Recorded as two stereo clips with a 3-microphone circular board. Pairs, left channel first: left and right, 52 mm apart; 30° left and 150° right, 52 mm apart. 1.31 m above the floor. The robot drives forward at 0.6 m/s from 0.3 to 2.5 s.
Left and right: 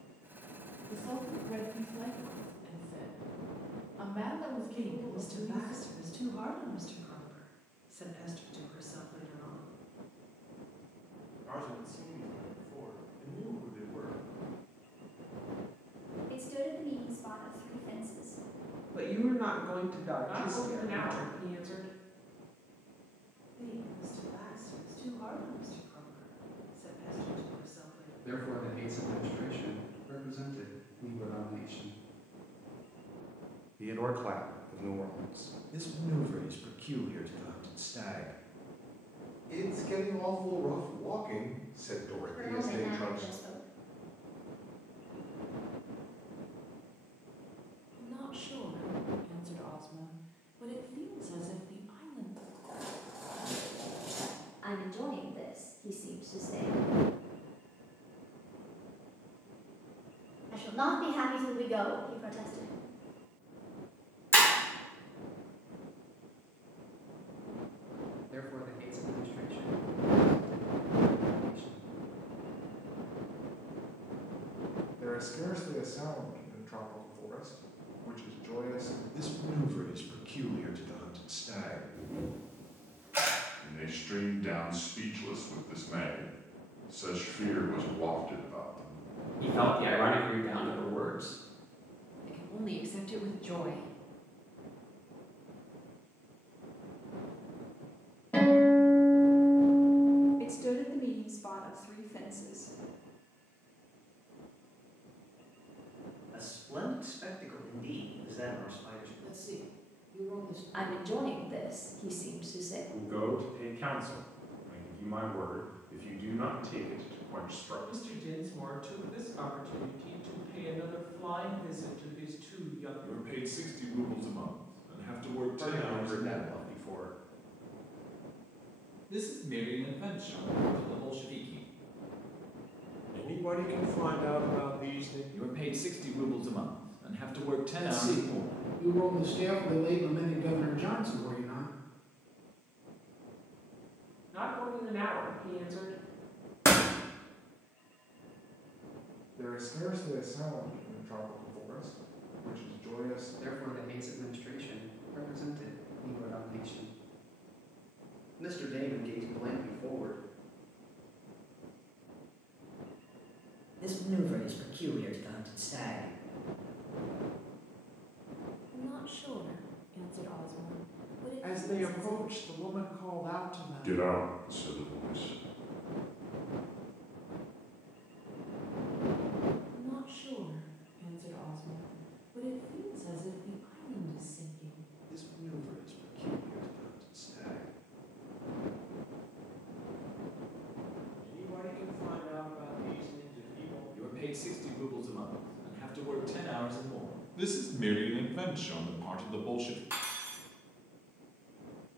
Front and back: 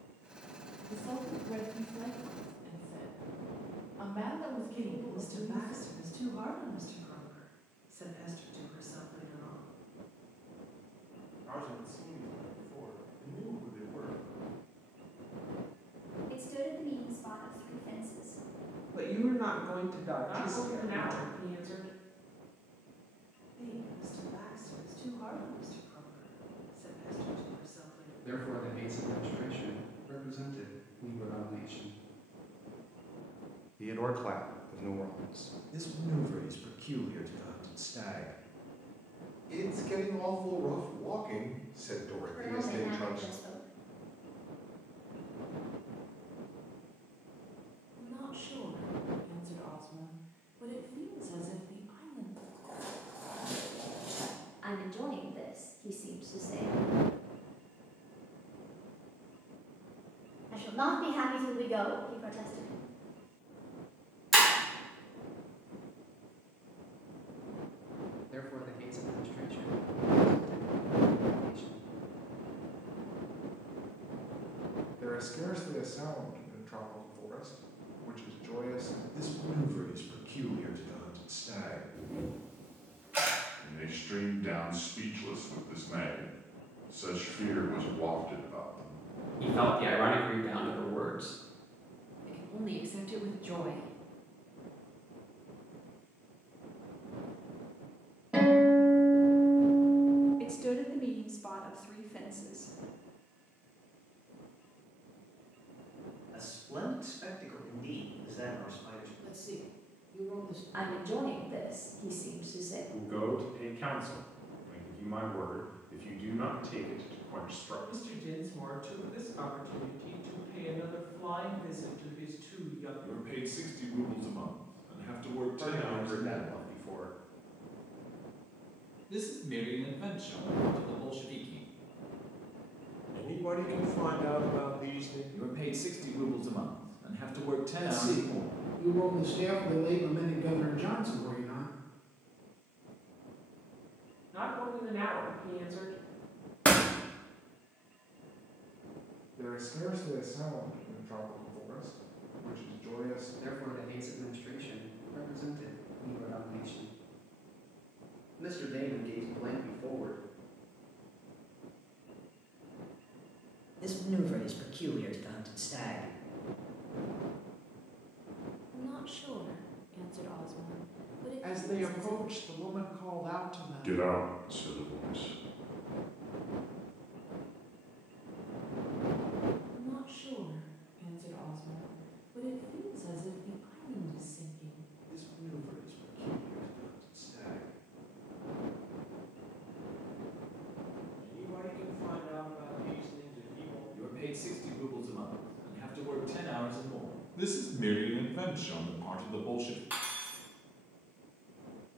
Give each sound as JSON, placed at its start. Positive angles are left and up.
{"t": 0.9, "sound": "a woman speaking", "azimuth_deg": -155, "distance_m": 1.5}
{"t": 4.7, "sound": "a woman speaking", "azimuth_deg": -175, "distance_m": 1.0}
{"t": 11.5, "sound": "a man speaking", "azimuth_deg": 175, "distance_m": 2.0}
{"t": 16.3, "sound": "a woman speaking", "azimuth_deg": 60, "distance_m": 1.2}
{"t": 18.9, "sound": "a woman speaking", "azimuth_deg": -145, "distance_m": 0.9}
{"t": 20.3, "sound": "a woman speaking", "azimuth_deg": -145, "distance_m": 1.9}
{"t": 23.6, "sound": "a woman speaking", "azimuth_deg": 120, "distance_m": 2.0}
{"t": 28.2, "sound": "a man speaking", "azimuth_deg": 90, "distance_m": 1.7}
{"t": 33.8, "sound": "a man speaking", "azimuth_deg": -40, "distance_m": 0.5}
{"t": 35.7, "sound": "a man speaking", "azimuth_deg": -140, "distance_m": 0.6}
{"t": 39.5, "sound": "a man speaking", "azimuth_deg": 115, "distance_m": 2.0}
{"t": 42.4, "sound": "a woman speaking", "azimuth_deg": 60, "distance_m": 0.9}
{"t": 48.0, "sound": "a woman speaking", "azimuth_deg": -165, "distance_m": 0.8}
{"t": 52.4, "sound": "footsteps", "azimuth_deg": -170, "distance_m": 1.9}
{"t": 54.6, "sound": "a woman speaking", "azimuth_deg": 110, "distance_m": 1.4}
{"t": 60.5, "sound": "a woman speaking", "azimuth_deg": -175, "distance_m": 1.2}
{"t": 64.3, "sound": "breaking glass", "azimuth_deg": 115, "distance_m": 1.5}
{"t": 68.3, "sound": "a man speaking", "azimuth_deg": -45, "distance_m": 0.6}
{"t": 75.0, "sound": "a man speaking", "azimuth_deg": 110, "distance_m": 0.8}
{"t": 79.1, "sound": "a man speaking", "azimuth_deg": -170, "distance_m": 0.8}
{"t": 81.9, "sound": "a camera shutter", "azimuth_deg": -115, "distance_m": 1.0}
{"t": 83.6, "sound": "a man speaking", "azimuth_deg": 170, "distance_m": 1.4}
{"t": 89.4, "sound": "a man speaking", "azimuth_deg": 90, "distance_m": 1.4}
{"t": 92.3, "sound": "a woman speaking", "azimuth_deg": 155, "distance_m": 0.7}
{"t": 98.3, "sound": "a guitar", "azimuth_deg": 145, "distance_m": 1.6}
{"t": 100.4, "sound": "a woman speaking", "azimuth_deg": 105, "distance_m": 0.7}
{"t": 106.3, "sound": "a man speaking", "azimuth_deg": -140, "distance_m": 1.3}
{"t": 109.2, "sound": "a man speaking", "azimuth_deg": -85, "distance_m": 0.9}
{"t": 110.7, "sound": "a woman speaking", "azimuth_deg": 175, "distance_m": 1.0}
{"t": 112.9, "sound": "a man speaking", "azimuth_deg": -85, "distance_m": 0.8}
{"t": 117.9, "sound": "a woman speaking", "azimuth_deg": -165, "distance_m": 2.0}
{"t": 123.0, "sound": "a man speaking", "azimuth_deg": -115, "distance_m": 0.8}
{"t": 125.6, "sound": "a man speaking", "azimuth_deg": 170, "distance_m": 1.0}
{"t": 129.1, "sound": "a man speaking", "azimuth_deg": -65, "distance_m": 1.2}
{"t": 133.1, "sound": "a man speaking", "azimuth_deg": 45, "distance_m": 0.7}
{"t": 135.3, "sound": "a man speaking", "azimuth_deg": -155, "distance_m": 0.7}
{"t": 137.8, "sound": "a man speaking", "azimuth_deg": -140, "distance_m": 1.1}
{"t": 144.3, "sound": "a woman speaking", "azimuth_deg": -160, "distance_m": 1.1}
{"t": 146.7, "sound": "a door slam", "azimuth_deg": 85, "distance_m": 0.7}
{"t": 149.4, "sound": "a man speaking", "azimuth_deg": -135, "distance_m": 0.7}
{"t": 153.4, "sound": "a man speaking", "azimuth_deg": -165, "distance_m": 1.4}
{"t": 158.4, "sound": "a man speaking", "azimuth_deg": 180, "distance_m": 1.8}
{"t": 163.8, "sound": "a man speaking", "azimuth_deg": -50, "distance_m": 0.7}
{"t": 168.7, "sound": "a woman speaking", "azimuth_deg": 130, "distance_m": 0.5}
{"t": 171.4, "sound": "a woman speaking", "azimuth_deg": 135, "distance_m": 0.5}
{"t": 173.8, "sound": "a man speaking", "azimuth_deg": 110, "distance_m": 0.9}
{"t": 179.7, "sound": "a woman speaking", "azimuth_deg": -130, "distance_m": 1.2}
{"t": 185.1, "sound": "a man speaking", "azimuth_deg": 180, "distance_m": 1.0}
{"t": 191.2, "sound": "a man speaking", "azimuth_deg": 55, "distance_m": 0.6}
{"t": 193.9, "sound": "a man speaking", "azimuth_deg": 175, "distance_m": 1.0}
{"t": 197.4, "sound": "a man speaking", "azimuth_deg": 10, "distance_m": 0.7}
{"t": 199.9, "sound": "cutlery clinking", "azimuth_deg": -110, "distance_m": 1.0}